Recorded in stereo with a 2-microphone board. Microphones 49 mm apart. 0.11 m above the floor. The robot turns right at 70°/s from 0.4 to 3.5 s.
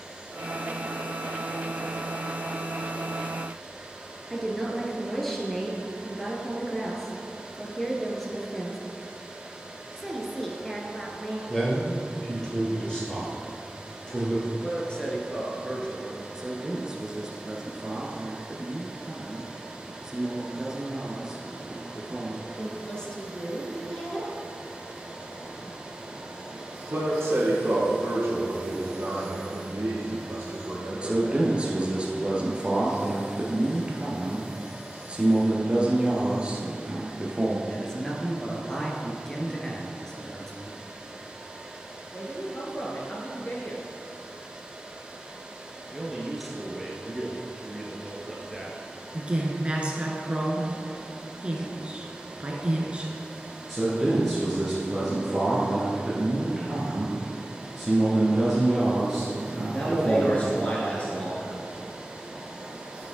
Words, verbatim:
I did not like the noise she made and got up on the grass, for here there was no fence. So you see, Eric loudly. Then he told me to stop. For the bird said he thought birds were. So this was his present farm, and after the new time, some more dozen hours before him. It was too good, yeah? Clarence said he thought Virgil, who was nine, and me, must have forgotten. So dense was this pleasant farm, and after the new time, see more than a dozen yards before. There is nothing but a lie from beginning to end, Mister Johnson. Where did you come from, and how did you get here? The only useful way to really to read the note like that. Again, mascot crawling, inch by inch. So dense was this pleasant farm, and after the new time, see more than a dozen yards. That will make our supply last long.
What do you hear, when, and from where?
4.3 s a woman speaking: 5° left (ahead or behind), 1.5 m
10.0 s a woman speaking: 10° left (ahead or behind), 1.2 m
11.5 s a man speaking: 15° left (ahead or behind), 3 m
14.6 s a man speaking: 20° left (ahead or behind), 1.3 m
16.4 s a man speaking: 15° right (ahead or behind), 1.2 m
22.6 s a woman speaking: 15° left (ahead or behind), 1.5 m
26.9 s a man speaking: 60° right (ahead or behind), 2.5 m
31.0 s a man speaking: 25° right (ahead or behind), 1.4 m
37.7 s a man speaking: 15° left (ahead or behind), 1.5 m
42.1 s a man speaking: 35° left (ahead or behind), 1.5 m
45.9 s a man speaking: centre (ahead or behind), 1.3 m
49.1 s a woman speaking: 25° right (ahead or behind), 1.1 m
53.7 s a man speaking: centre (ahead or behind), 1.9 m
59.7 s a man speaking: 25° left (ahead or behind), 1.3 m